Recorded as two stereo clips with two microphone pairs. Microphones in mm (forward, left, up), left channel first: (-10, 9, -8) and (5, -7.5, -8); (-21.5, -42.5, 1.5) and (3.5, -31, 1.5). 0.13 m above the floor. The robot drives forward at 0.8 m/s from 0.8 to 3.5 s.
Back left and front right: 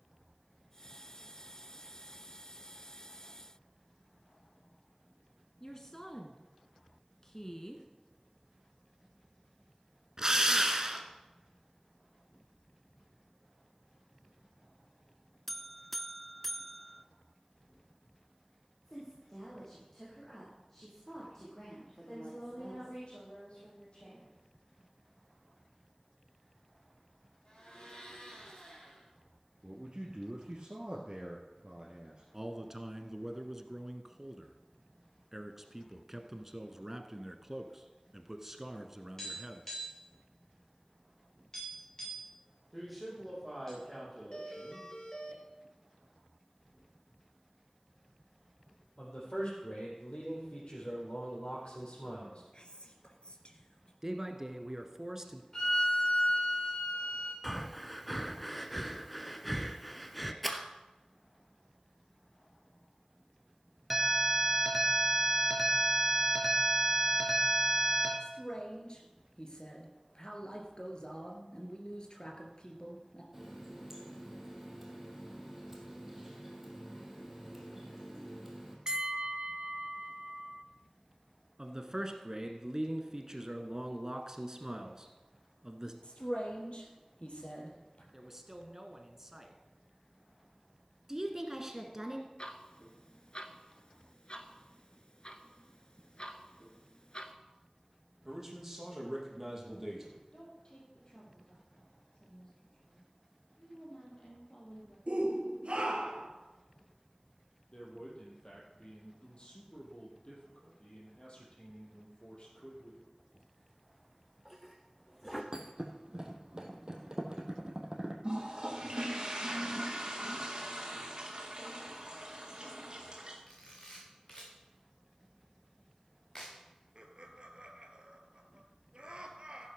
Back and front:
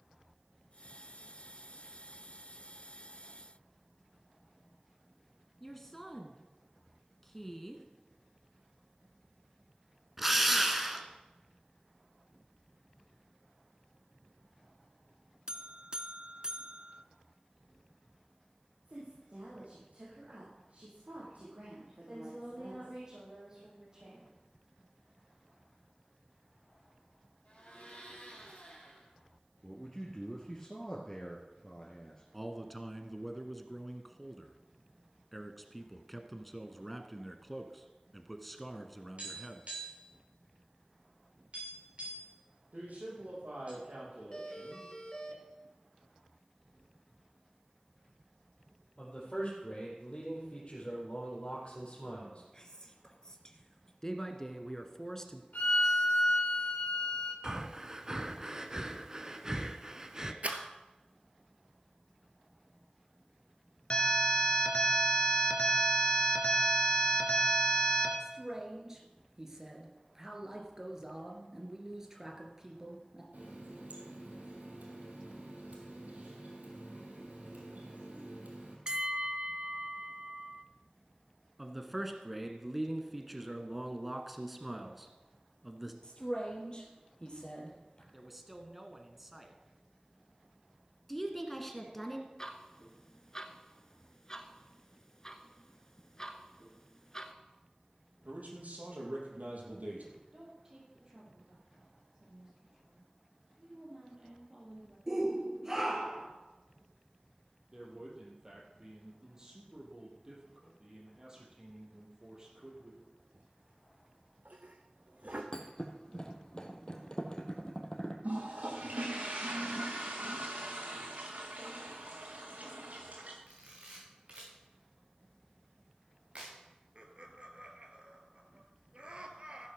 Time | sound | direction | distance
5.6 | a woman speaking | 150° left | 1.1 m
10.2 | a drill | 55° right | 1.3 m
15.5 | a buzzer | 55° left | 0.5 m
18.8 | a woman speaking | 55° left | 5 m
22.1 | a woman speaking | 95° left | 6 m
27.4 | a blender | 175° left | 4 m
29.6 | a man speaking | 80° right | 2 m
32.3 | a man speaking | 80° right | 1.1 m
39.2 | tapping | 65° left | 6 m
42.7 | a man speaking | 40° left | 5.5 m
44.3 | a doorbell | 165° left | 1.8 m
49.0 | a man speaking | 160° left | 5 m
52.5 | whispering | 150° left | 1.7 m
54.0 | a man speaking | 100° right | 1.3 m
55.5 | a violin | 160° right | 4 m
57.4 | breathing | 45° left | 0.9 m
60.4 | a rattle | 45° left | 1.3 m
63.9 | an alarm | 125° right | 2.5 m
68.2 | a man speaking | 95° left | 2.5 m
73.3 | a running tap | 30° left | 3 m
78.9 | a bell | 15° right | 0.8 m
81.6 | a man speaking | 55° right | 1.4 m
86.0 | a man speaking | 155° left | 3.5 m
88.1 | a man speaking | 50° right | 1.4 m
91.1 | a woman speaking | 85° right | 1.8 m
92.4 | ticking | 150° left | 1.1 m
98.2 | a man speaking | 35° left | 4.5 m
100.3 | a woman speaking | 85° left | 4 m
105.1 | a shout | 45° right | 1.9 m
107.7 | a man speaking | 90° left | 4.5 m
113.2 | a toilet flushing | 50° left | 1.8 m
115.5 | a thud | 95° right | 2.0 m
118.2 | a toilet flushing | 5° left | 3 m
123.5 | a camera shutter | 75° left | 5 m
127.0 | laughter | 15° right | 2 m